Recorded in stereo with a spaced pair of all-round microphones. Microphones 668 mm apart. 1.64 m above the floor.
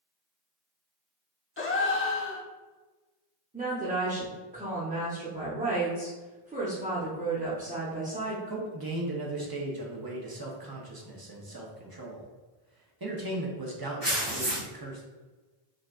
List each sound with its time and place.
1.6 s a gasp: 20° left (ahead or behind), 0.5 m
3.5 s a woman speaking: 15° right (ahead or behind), 0.7 m
8.5 s a man speaking: 35° right (ahead or behind), 0.7 m
14.0 s tearing paper: 40° right (ahead or behind), 1.6 m